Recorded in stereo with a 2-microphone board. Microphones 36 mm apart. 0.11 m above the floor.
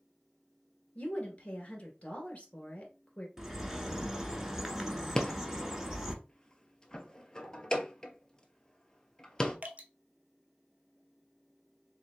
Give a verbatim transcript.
You wouldn't pay a hundred dollars for it, quirky.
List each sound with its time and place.
0.9 s a woman speaking: 35° left (ahead or behind), 1.5 m
3.4 s a bird: 15° right (ahead or behind), 0.9 m
5.2 s a rattle: 20° left (ahead or behind), 0.7 m
9.6 s dripping: 40° right (ahead or behind), 0.7 m